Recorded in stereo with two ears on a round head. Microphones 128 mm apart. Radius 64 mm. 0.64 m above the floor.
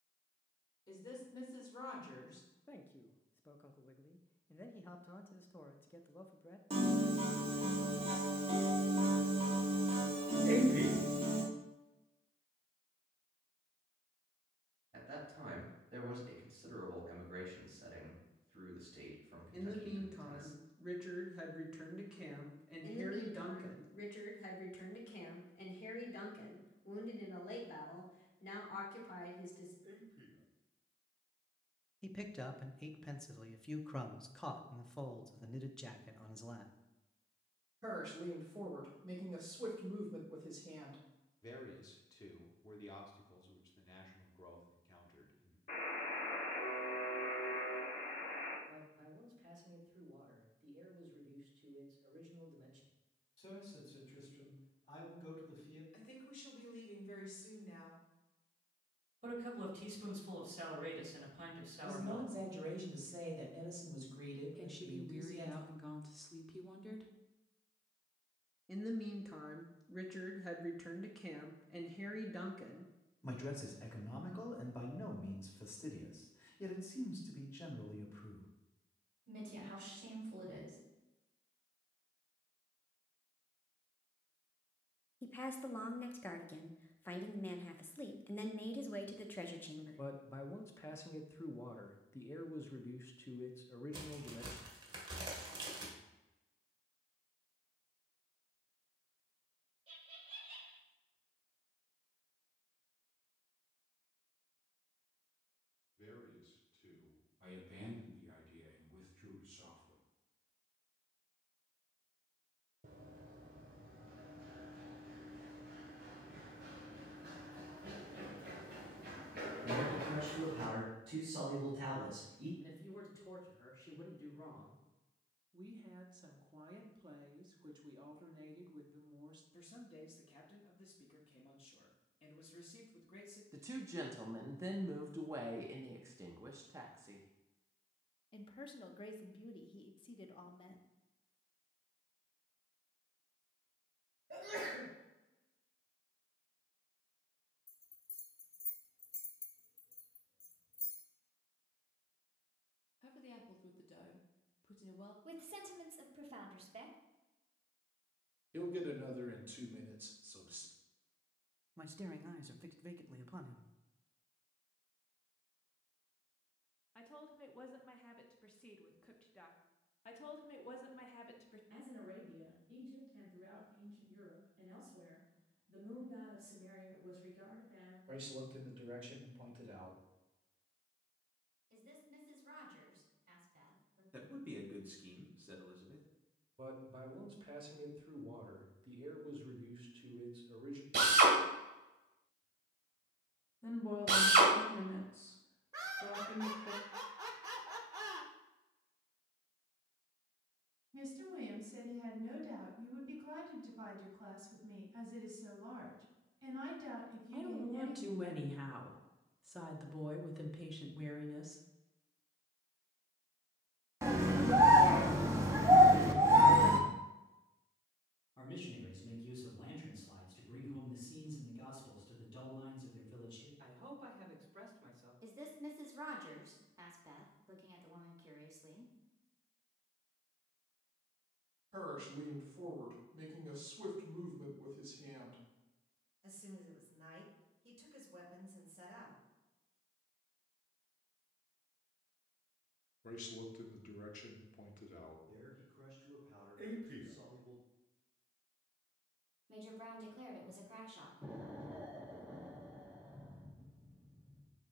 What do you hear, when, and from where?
0.9 s a woman speaking: 30° left (ahead or behind), 1.8 m
2.7 s a man speaking: 15° left (ahead or behind), 0.5 m
6.7 s a piano: 45° right (ahead or behind), 0.9 m
10.4 s a man speaking: 70° right (ahead or behind), 2.5 m
14.9 s a man speaking: 45° right (ahead or behind), 3.5 m
19.5 s a woman speaking: 5° right (ahead or behind), 1.4 m
22.8 s a woman speaking: 60° left (ahead or behind), 2 m
29.8 s a man speaking: 30° right (ahead or behind), 1.3 m
32.0 s a man speaking: 5° left (ahead or behind), 0.6 m
37.8 s a woman speaking: 25° right (ahead or behind), 1.7 m
41.4 s a man speaking: 25° left (ahead or behind), 1.1 m
45.7 s a buzzer: 55° left (ahead or behind), 2 m
48.7 s a man speaking: 55° right (ahead or behind), 2.5 m
53.4 s a man speaking: 40° left (ahead or behind), 2.5 m
55.9 s a woman speaking: 60° left (ahead or behind), 2.5 m
59.2 s a man speaking: 50° right (ahead or behind), 3 m
61.8 s a woman speaking: 30° right (ahead or behind), 3 m
64.5 s a woman speaking: centre (ahead or behind), 0.9 m
68.7 s a woman speaking: centre (ahead or behind), 0.6 m
73.2 s a man speaking: 15° left (ahead or behind), 1.2 m
79.3 s a woman speaking: 60° right (ahead or behind), 2.5 m
85.2 s a woman speaking: 15° left (ahead or behind), 0.6 m
90.0 s a man speaking: 20° left (ahead or behind), 0.6 m
93.9 s a crack: 30° right (ahead or behind), 1.2 m
99.9 s laughter: 45° right (ahead or behind), 2.5 m
106.0 s a man speaking: 50° left (ahead or behind), 2 m
107.4 s a man speaking: 45° right (ahead or behind), 3 m
112.8 s running footsteps: 65° right (ahead or behind), 1.2 m; by 120.6 s 70° right (ahead or behind), 5 m
119.6 s a man speaking: 40° right (ahead or behind), 3 m
122.6 s a man speaking: 25° left (ahead or behind), 1.5 m
125.5 s a woman speaking: 30° right (ahead or behind), 0.9 m
129.5 s a man speaking: 40° left (ahead or behind), 0.9 m
133.5 s a woman speaking: 20° right (ahead or behind), 0.5 m
138.3 s a woman speaking: 35° left (ahead or behind), 0.6 m
144.3 s a sneeze: 75° right (ahead or behind), 2.5 m
147.7 s a bell: 20° left (ahead or behind), 0.6 m
153.0 s a woman speaking: 45° left (ahead or behind), 0.7 m
155.2 s a woman speaking: 40° right (ahead or behind), 1.1 m
158.5 s a man speaking: 15° right (ahead or behind), 1.0 m
161.8 s a man speaking: 15° right (ahead or behind), 0.6 m
166.9 s a woman speaking: 10° left (ahead or behind), 0.8 m
170.1 s a woman speaking: 50° left (ahead or behind), 1.0 m
171.7 s a woman speaking: 70° right (ahead or behind), 2.5 m
178.1 s a man speaking: 40° right (ahead or behind), 2 m
181.7 s a woman speaking: 60° right (ahead or behind), 2 m
184.1 s a man speaking: 10° right (ahead or behind), 1.3 m
186.6 s a man speaking: 35° right (ahead or behind), 1.3 m
190.9 s a drill: 75° right (ahead or behind), 2 m
193.6 s a woman speaking: 15° left (ahead or behind), 1.3 m
195.7 s laughter: 25° right (ahead or behind), 1.3 m
200.9 s a woman speaking: 30° right (ahead or behind), 3 m
207.3 s a woman speaking: centre (ahead or behind), 1.1 m
214.0 s a scream: 20° right (ahead or behind), 0.7 m
218.4 s a man speaking: 30° left (ahead or behind), 2 m
223.6 s a man speaking: 50° right (ahead or behind), 2.5 m
225.2 s a woman speaking: 20° right (ahead or behind), 0.9 m
231.7 s a woman speaking: 40° right (ahead or behind), 3 m
236.2 s a woman speaking: 45° right (ahead or behind), 2.5 m
243.0 s a man speaking: 55° left (ahead or behind), 1.0 m
245.3 s a man speaking: 50° right (ahead or behind), 1.9 m
246.6 s a man speaking: 65° right (ahead or behind), 1.5 m
249.5 s a woman speaking: 45° right (ahead or behind), 1.9 m
251.2 s an explosion: 10° right (ahead or behind), 1.0 m